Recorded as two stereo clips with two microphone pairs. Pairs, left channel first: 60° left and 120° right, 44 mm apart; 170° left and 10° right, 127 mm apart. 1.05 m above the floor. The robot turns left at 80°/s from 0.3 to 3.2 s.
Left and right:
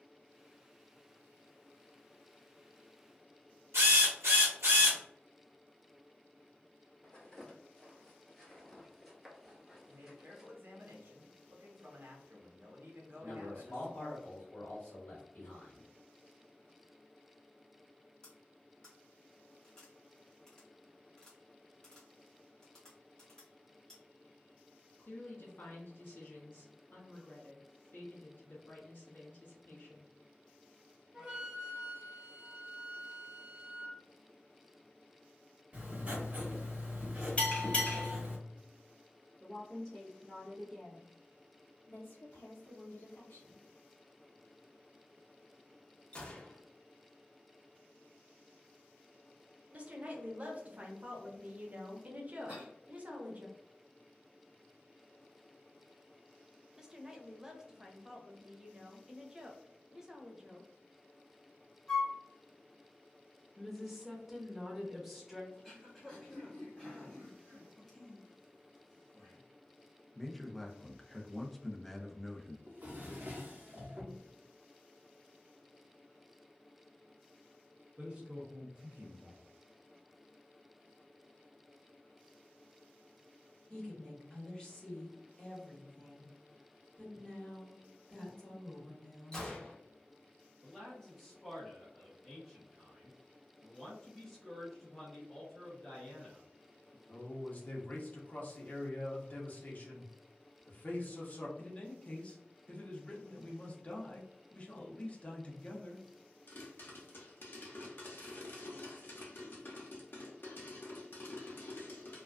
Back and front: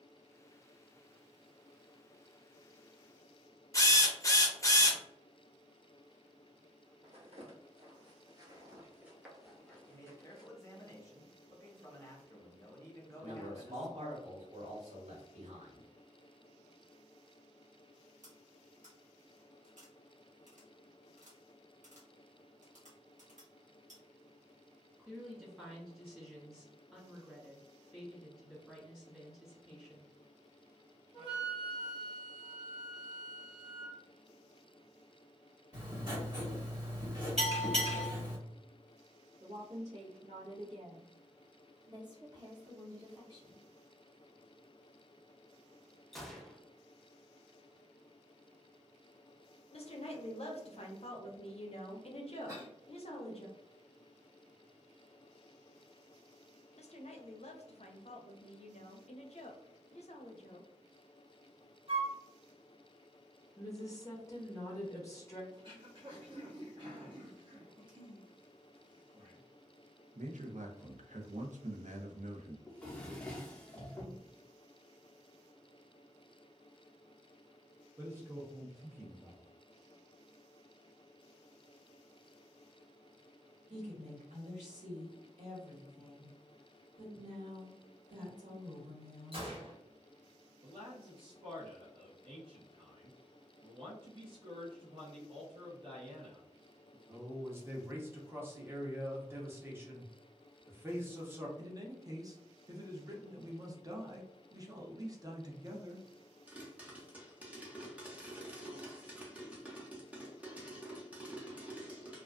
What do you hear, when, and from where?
3.7 s a drill: 125° right, 0.7 m
7.0 s footsteps: 10° right, 1.6 m; by 10.5 s straight behind, 1.1 m
9.9 s a man speaking: 125° right, 0.9 m
13.2 s a man speaking: 5° right, 1.3 m
18.2 s cutlery clinking: 15° right, 1.1 m
25.0 s a woman speaking: 85° left, 1.2 m
31.1 s a flute: 60° right, 1.1 m
35.7 s writing: 70° right, 1.4 m
37.4 s a bell: straight ahead, 1.6 m
39.4 s a woman speaking: 15° right, 0.8 m
41.9 s a woman speaking: 40° left, 0.7 m
46.1 s a gunshot: 90° left, 0.5 m
49.7 s a woman speaking: 170° right, 0.6 m
52.5 s a cough: 75° right, 1.4 m
56.8 s a woman speaking: 165° left, 0.5 m
61.9 s a flute: 10° right, 0.8 m
63.6 s a woman speaking: 165° left, 0.6 m
65.5 s throat clearing: 20° right, 1.0 m
70.2 s a man speaking: 30° right, 0.6 m
72.7 s a drawer: 110° right, 0.8 m
78.0 s a man speaking: 75° right, 0.6 m
83.7 s a woman speaking: 15° right, 1.3 m
89.3 s a gunshot: 10° right, 0.8 m
90.6 s a man speaking: 15° right, 0.7 m
97.1 s a man speaking: 55° left, 0.7 m
101.6 s a man speaking: 30° left, 0.5 m
106.5 s a pop: 70° left, 0.7 m